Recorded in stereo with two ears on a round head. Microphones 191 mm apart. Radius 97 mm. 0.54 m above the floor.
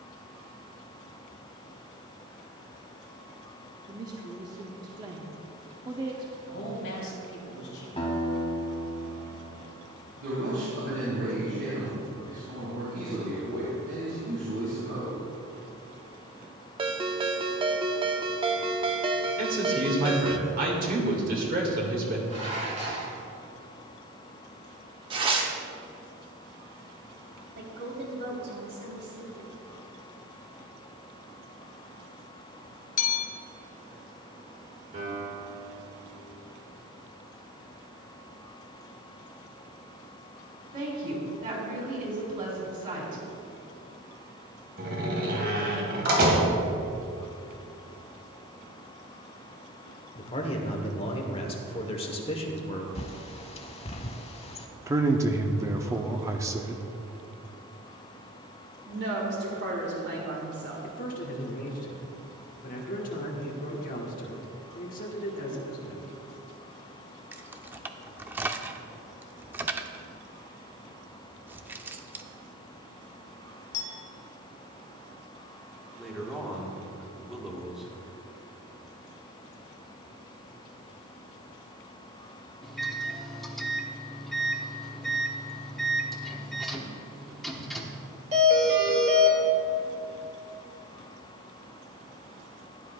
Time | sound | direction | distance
3.9 | a woman speaking | 20° right (ahead or behind) | 0.9 m
6.5 | a man speaking | 65° left (ahead or behind) | 4 m
8.0 | a guitar | 25° left (ahead or behind) | 1.7 m
10.2 | a man speaking | 80° right | 3 m
16.8 | a ringtone | 25° right (ahead or behind) | 0.7 m
19.4 | a man speaking | 40° right (ahead or behind) | 2 m
22.3 | dishes clattering | 35° right (ahead or behind) | 4 m
25.1 | tearing paper | 25° right (ahead or behind) | 1.1 m
27.6 | a woman speaking | 55° right (ahead or behind) | 2.5 m
33.0 | a bell | 40° left (ahead or behind) | 0.6 m
34.9 | a piano | 40° right (ahead or behind) | 2.0 m
40.7 | a woman speaking | 35° right (ahead or behind) | 3.5 m
44.8 | a door slam | 50° right (ahead or behind) | 2.5 m
50.1 | a man speaking | 30° left (ahead or behind) | 1.4 m
53.0 | a bird | 25° left (ahead or behind) | 0.6 m
54.9 | a man speaking | 15° right (ahead or behind) | 0.8 m
58.9 | a woman speaking | 55° right (ahead or behind) | 1.9 m
60.8 | a man speaking | 40° left (ahead or behind) | 1.5 m
67.3 | keys jangling | 10° right (ahead or behind) | 0.5 m
73.7 | a clink | 75° left (ahead or behind) | 1.6 m
76.0 | a man speaking | centre (ahead or behind) | 1.5 m
82.6 | a microwave | centre (ahead or behind) | 1.0 m
88.3 | a doorbell | 30° right (ahead or behind) | 2 m